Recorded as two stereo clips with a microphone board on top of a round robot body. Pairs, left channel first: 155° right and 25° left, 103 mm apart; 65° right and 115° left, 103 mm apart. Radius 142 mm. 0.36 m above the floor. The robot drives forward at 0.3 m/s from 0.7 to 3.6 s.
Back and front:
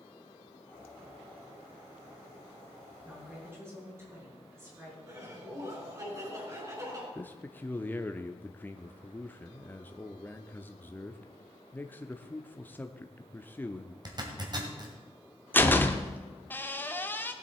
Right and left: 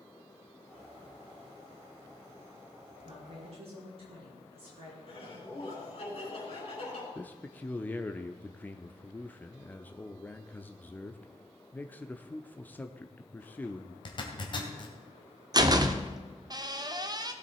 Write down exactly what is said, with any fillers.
This peculiarity of the dream of pollution, as Rank has observed, makes it a fruitful subject to pursue in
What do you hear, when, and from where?
3.0 s a woman speaking: 85° left, 7 m; by 4.9 s 90° left, 7 m
5.0 s laughter: 35° right, 5.5 m
7.2 s a man speaking: 115° right, 0.8 m
14.1 s a zipper: 25° right, 2 m
15.5 s a door slam: 140° left, 1.2 m